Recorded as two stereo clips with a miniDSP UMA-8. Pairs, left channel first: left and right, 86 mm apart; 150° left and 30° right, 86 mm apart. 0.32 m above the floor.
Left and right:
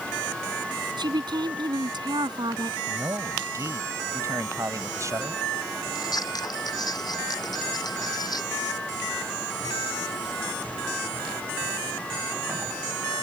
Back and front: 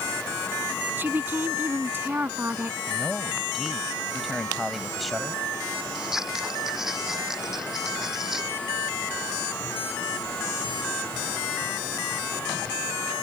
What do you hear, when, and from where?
1.0 s a woman speaking: 95° right
2.9 s a man speaking: 120° right
6.0 s scissors: 55° left